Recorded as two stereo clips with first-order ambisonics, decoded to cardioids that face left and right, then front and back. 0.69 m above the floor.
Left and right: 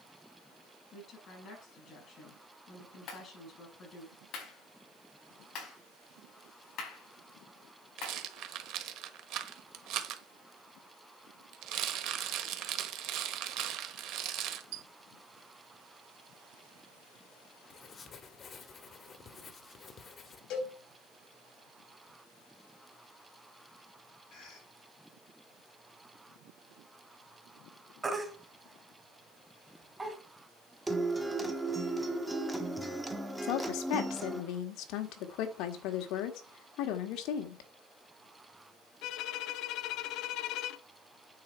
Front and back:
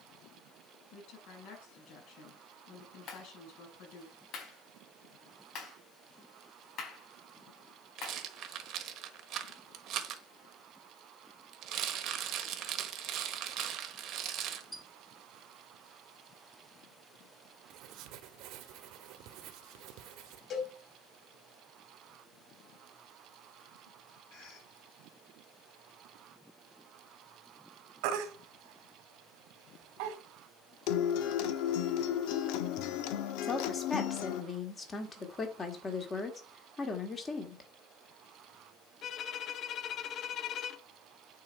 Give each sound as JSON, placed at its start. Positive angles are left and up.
{"t": 0.9, "sound": "a woman speaking", "azimuth_deg": 25, "distance_m": 5.5}
{"t": 3.1, "sound": "a clap", "azimuth_deg": 45, "distance_m": 5.0}
{"t": 8.0, "sound": "a rattle", "azimuth_deg": -130, "distance_m": 1.3}
{"t": 14.7, "sound": "a squeak", "azimuth_deg": -95, "distance_m": 1.1}
{"t": 17.7, "sound": "writing", "azimuth_deg": 150, "distance_m": 1.0}
{"t": 20.5, "sound": "a cowbell", "azimuth_deg": 55, "distance_m": 4.5}
{"t": 24.3, "sound": "a cough", "azimuth_deg": 35, "distance_m": 6.5}
{"t": 28.0, "sound": "a baby crying", "azimuth_deg": -170, "distance_m": 1.4}
{"t": 30.9, "sound": "a guitar", "azimuth_deg": -5, "distance_m": 1.0}
{"t": 33.4, "sound": "a woman speaking", "azimuth_deg": 70, "distance_m": 1.8}
{"t": 39.0, "sound": "a violin", "azimuth_deg": 55, "distance_m": 0.5}